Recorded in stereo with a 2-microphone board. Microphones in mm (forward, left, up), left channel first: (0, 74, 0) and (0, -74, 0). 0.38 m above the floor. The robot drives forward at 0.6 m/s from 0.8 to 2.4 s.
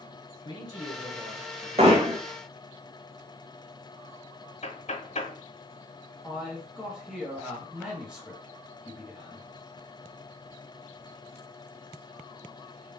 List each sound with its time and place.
0.5 s a man speaking: 30° left (ahead or behind), 2.5 m; by 2.0 s 35° left (ahead or behind), 1.9 m
1.8 s hammering: 45° right (ahead or behind), 1.0 m; by 2.2 s 40° right (ahead or behind), 1.1 m
4.6 s knocking: 50° left (ahead or behind), 1.2 m
6.2 s a man speaking: 5° right (ahead or behind), 2 m